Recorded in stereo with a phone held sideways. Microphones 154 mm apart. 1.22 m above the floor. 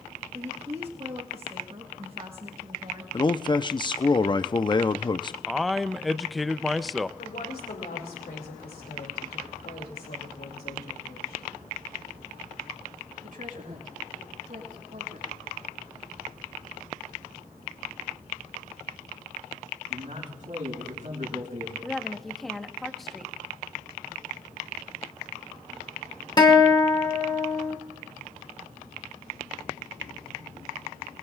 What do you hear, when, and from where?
0.3 s a woman speaking: 40° right (ahead or behind), 1.5 m
3.1 s a man speaking: 30° left (ahead or behind), 0.6 m
5.5 s a man speaking: centre (ahead or behind), 0.5 m
7.2 s a woman speaking: 85° left, 2.5 m
13.2 s a woman speaking: 65° right (ahead or behind), 5.5 m
19.9 s a man speaking: 55° right (ahead or behind), 7.5 m
21.8 s a woman speaking: centre (ahead or behind), 1.1 m
26.4 s a guitar: 30° left (ahead or behind), 1.3 m